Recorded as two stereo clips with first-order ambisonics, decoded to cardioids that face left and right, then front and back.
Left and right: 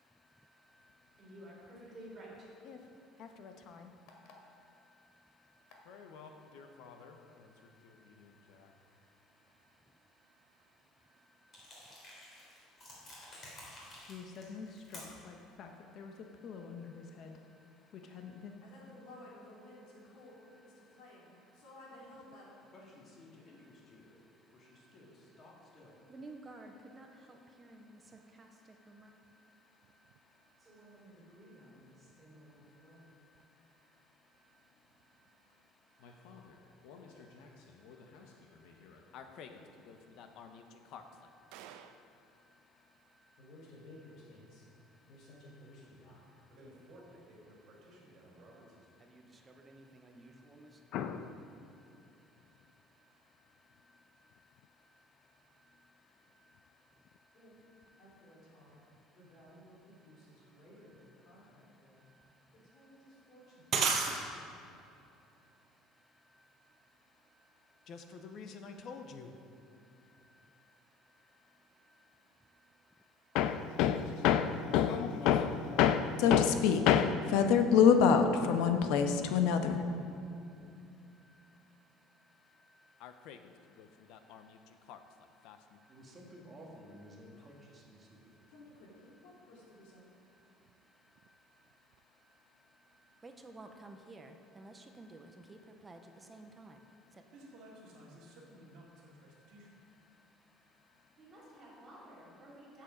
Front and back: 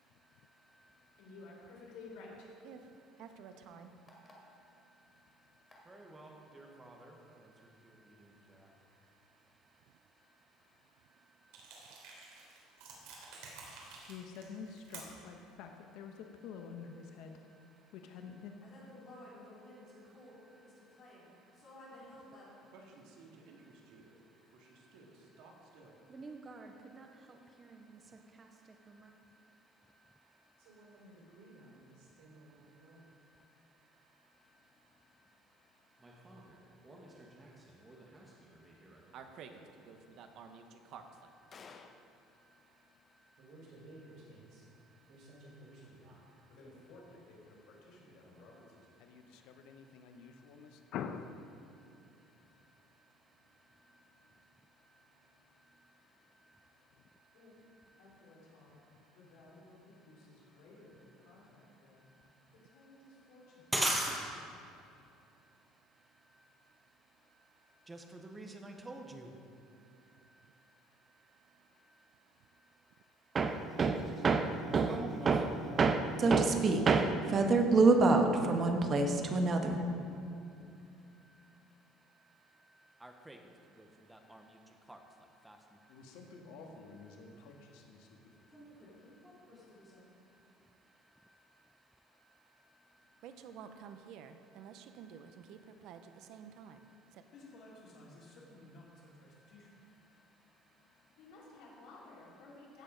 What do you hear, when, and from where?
1.2 s a woman speaking: 20° right, 3.5 m
2.6 s a woman speaking: 140° left, 0.9 m
4.1 s an alarm clock: 70° left, 1.7 m
5.8 s a man speaking: 100° left, 1.2 m
11.5 s crushing: 160° left, 3.5 m
14.1 s a woman speaking: 35° left, 0.8 m
18.6 s a woman speaking: 55° left, 4 m
22.6 s a woman speaking: 155° left, 2 m
26.1 s a woman speaking: 135° right, 0.7 m
30.6 s a woman speaking: 170° right, 4 m
36.0 s a man speaking: 105° left, 1.2 m
39.1 s a man speaking: 135° left, 0.9 m
41.5 s a gunshot: 65° right, 0.6 m
43.4 s a man speaking: 135° left, 4.5 m
46.5 s a man speaking: 35° right, 4 m
49.0 s a man speaking: 20° right, 0.9 m
50.9 s an explosion: 45° left, 0.5 m
57.3 s a woman speaking: 30° left, 4 m
63.7 s breaking glass: 95° right, 1.3 m
67.9 s a man speaking: 105° left, 0.8 m
73.3 s hammering: 115° left, 0.5 m
76.2 s a woman speaking: 115° left, 1.0 m
83.0 s a man speaking: 95° left, 0.7 m
85.9 s a man speaking: 20° right, 1.7 m
88.5 s a woman speaking: 85° left, 2.5 m
93.2 s a woman speaking: 160° right, 0.6 m
97.3 s a man speaking: 40° right, 2.5 m
101.2 s a woman speaking: 25° right, 4 m